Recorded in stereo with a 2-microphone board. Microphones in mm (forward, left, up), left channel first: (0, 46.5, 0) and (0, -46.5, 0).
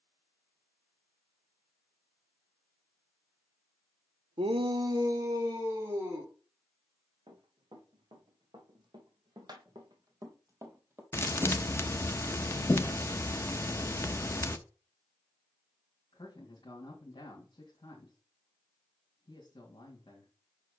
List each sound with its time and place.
4.4 s a shout: 75° right (ahead or behind), 0.5 m; by 6.3 s 30° right (ahead or behind), 3 m
7.3 s running footsteps: 55° right (ahead or behind), 3 m; by 11.0 s 20° right (ahead or behind), 1.5 m
11.1 s a thud: 30° left (ahead or behind), 0.7 m
16.1 s a man speaking: 55° left (ahead or behind), 2 m